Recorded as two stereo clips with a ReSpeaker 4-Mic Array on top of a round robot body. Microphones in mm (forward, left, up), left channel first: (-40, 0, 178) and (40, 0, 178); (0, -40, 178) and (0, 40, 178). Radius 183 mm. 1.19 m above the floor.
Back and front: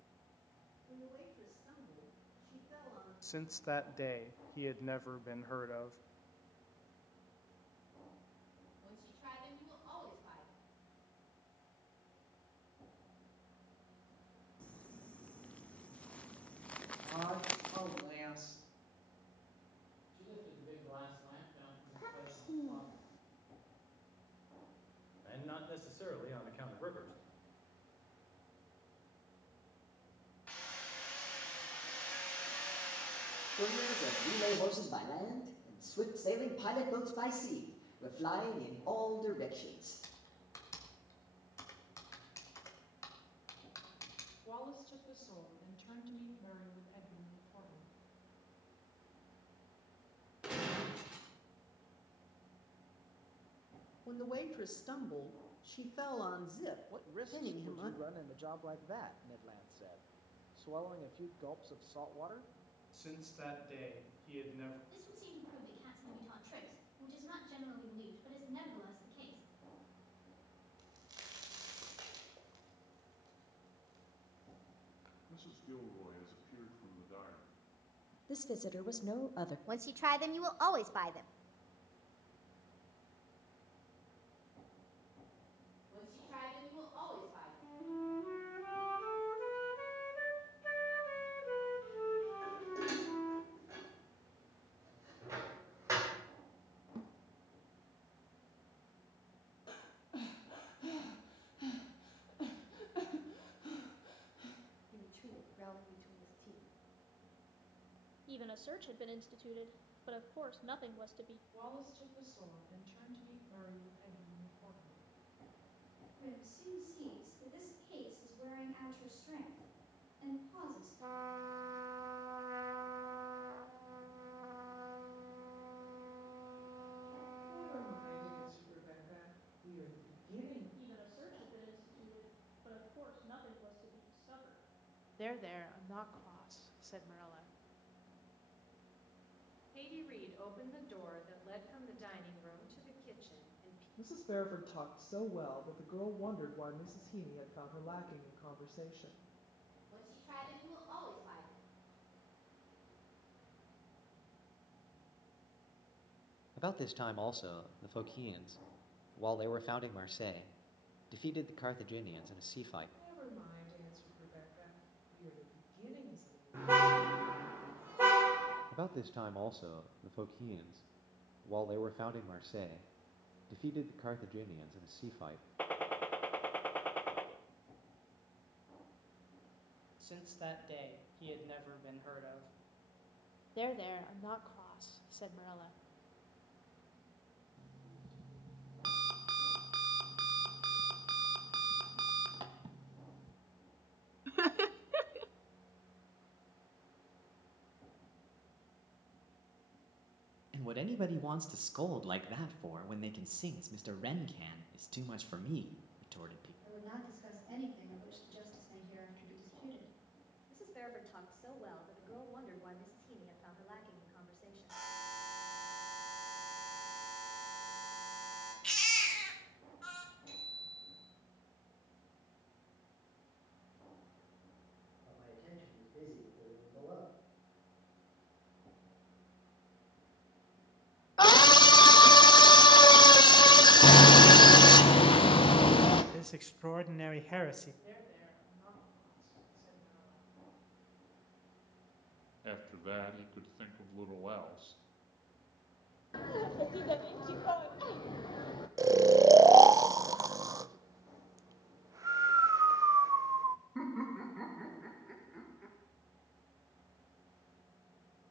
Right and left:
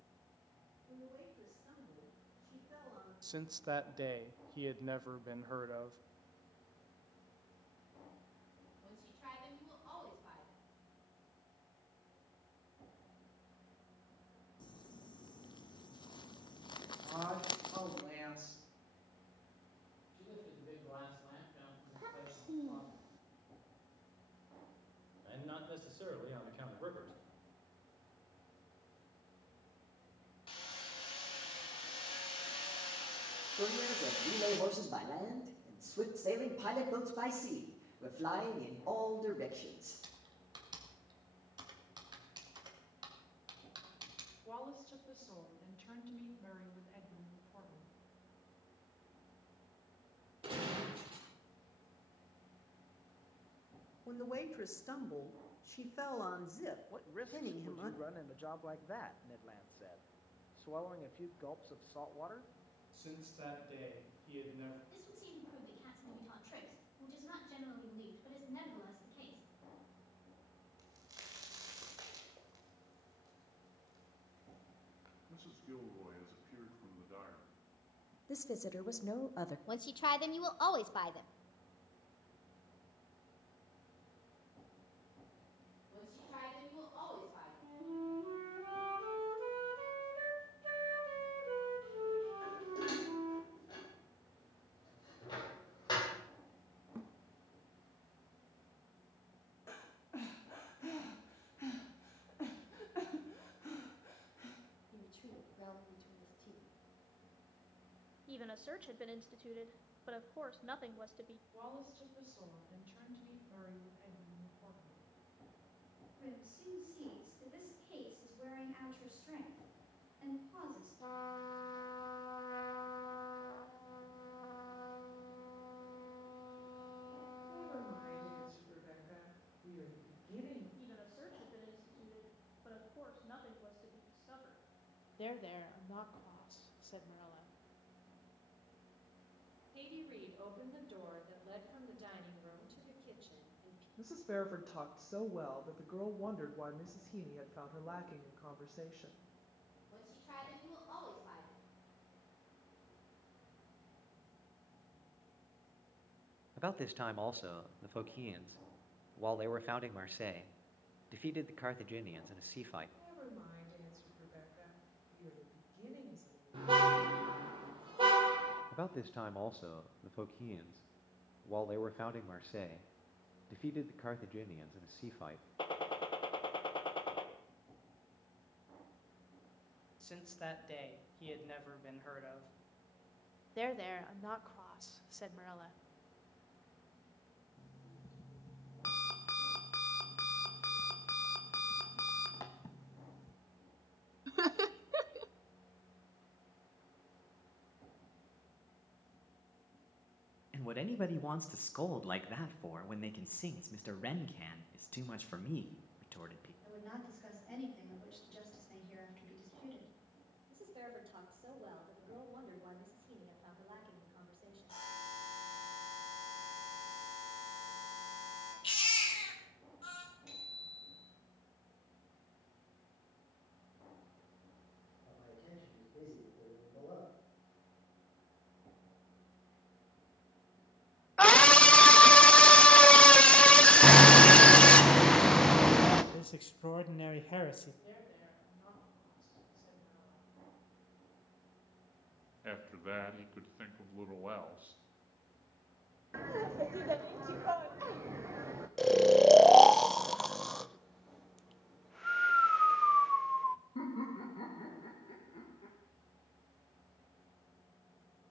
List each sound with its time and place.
0.9 s a woman speaking: 45° left, 5.5 m; by 3.1 s 30° left, 5.5 m
3.2 s a man speaking: 130° left, 0.6 m
8.8 s a woman speaking: 5° right, 10 m
14.6 s crumpling: 110° right, 0.7 m
17.0 s a woman speaking: 20° left, 5 m
20.1 s a man speaking: 25° right, 7 m
21.9 s a child speaking: 135° left, 1.7 m
25.2 s a man speaking: 120° left, 4 m
30.5 s hammering: 105° right, 0.8 m
33.6 s a man speaking: 150° left, 3 m
40.0 s typing on a keyboard: 125° left, 2 m
44.5 s a woman speaking: 165° right, 5 m
50.4 s a gunshot: 75° left, 5.5 m
54.1 s a woman speaking: 150° right, 1.8 m
56.9 s a man speaking: 20° right, 1.0 m
62.9 s a man speaking: 85° left, 5.5 m
64.9 s a woman speaking: 35° right, 10 m
70.8 s a crack: 40° left, 2.0 m
75.3 s a man speaking: 155° left, 2.5 m
78.3 s a woman speaking: 145° right, 1.1 m
79.7 s a woman speaking: 60° right, 0.6 m
85.9 s a woman speaking: 65° right, 6.5 m
87.6 s a flute: 105° left, 2 m
92.4 s dishes clattering: 55° right, 5.5 m
97.0 s a thud: 25° left, 0.8 m
99.7 s breathing: 155° right, 1.1 m
104.9 s a woman speaking: 115° right, 3 m
108.3 s a woman speaking: 10° left, 0.8 m
111.5 s a woman speaking: 20° left, 6.5 m
116.2 s a woman speaking: 15° left, 8 m
121.0 s a trumpet: 50° right, 1.1 m
127.5 s a woman speaking: 15° right, 6 m
130.8 s a woman speaking: 20° right, 3 m
135.2 s a woman speaking: 95° right, 1.2 m
139.7 s a woman speaking: 105° left, 3.5 m
144.0 s a woman speaking: straight behind, 1.5 m
149.9 s a woman speaking: 40° right, 4.5 m
156.6 s a man speaking: 160° left, 0.8 m
163.0 s a woman speaking: 35° left, 5.5 m
166.5 s a car horn: 65° left, 3 m
168.7 s a man speaking: 20° right, 0.8 m
175.6 s a gunshot: 110° right, 1.3 m
180.0 s a man speaking: 10° right, 2 m
183.6 s a woman speaking: straight behind, 0.9 m
187.6 s an alarm clock: 35° right, 1.0 m
194.3 s laughter: 55° left, 0.6 m
200.5 s a man speaking: 20° right, 1.1 m
206.6 s a woman speaking: 10° right, 10 m
210.5 s a woman speaking: 100° left, 4 m
214.7 s a buzzer: 85° right, 8 m
218.6 s a baby crying: 100° right, 3 m
220.3 s a bicycle bell: 5° left, 9.5 m
225.1 s a man speaking: 55° right, 6.5 m
231.2 s a scream: 165° right, 1.1 m
233.8 s hammering: 175° right, 0.7 m
236.1 s a man speaking: 95° right, 1.0 m
237.8 s a woman speaking: 60° right, 8 m
242.4 s a man speaking: 15° left, 1.5 m
246.1 s laughter: 150° left, 0.6 m
248.8 s snoring: 5° right, 0.6 m
253.8 s laughter: 95° right, 2 m